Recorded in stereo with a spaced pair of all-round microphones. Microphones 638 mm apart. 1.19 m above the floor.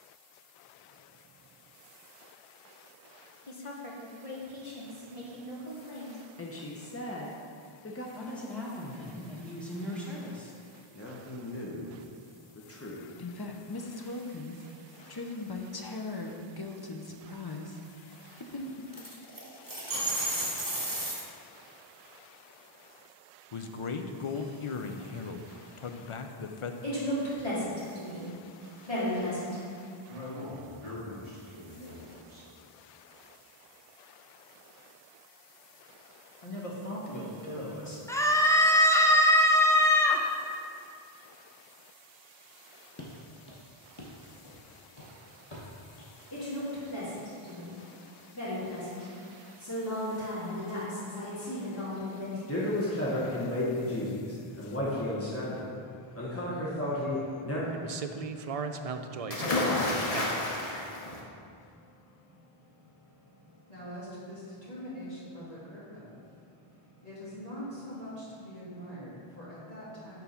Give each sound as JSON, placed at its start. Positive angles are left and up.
{"t": 3.5, "sound": "a woman speaking", "side_deg": 50, "distance_m": 0.9}
{"t": 6.4, "sound": "a woman speaking", "side_deg": 25, "distance_m": 0.5}
{"t": 8.2, "sound": "a woman speaking", "side_deg": 0, "distance_m": 1.3}
{"t": 10.9, "sound": "a man speaking", "side_deg": 25, "distance_m": 0.7}
{"t": 13.2, "sound": "a woman speaking", "side_deg": 40, "distance_m": 0.7}
{"t": 18.9, "sound": "a dropped coin", "side_deg": -30, "distance_m": 1.0}
{"t": 23.5, "sound": "a man speaking", "side_deg": 55, "distance_m": 0.6}
{"t": 26.8, "sound": "a woman speaking", "side_deg": 65, "distance_m": 2.5}
{"t": 30.1, "sound": "a man speaking", "side_deg": 65, "distance_m": 2.5}
{"t": 36.4, "sound": "a man speaking", "side_deg": 60, "distance_m": 1.5}
{"t": 38.1, "sound": "a scream", "side_deg": 5, "distance_m": 0.7}
{"t": 43.0, "sound": "footsteps", "side_deg": 25, "distance_m": 1.2}
{"t": 46.3, "sound": "a woman speaking", "side_deg": 40, "distance_m": 2.5}
{"t": 52.5, "sound": "a man speaking", "side_deg": 20, "distance_m": 1.1}
{"t": 57.7, "sound": "a man speaking", "side_deg": -65, "distance_m": 0.6}
{"t": 59.3, "sound": "a splash", "side_deg": 70, "distance_m": 1.0}
{"t": 63.7, "sound": "a woman speaking", "side_deg": 80, "distance_m": 2.5}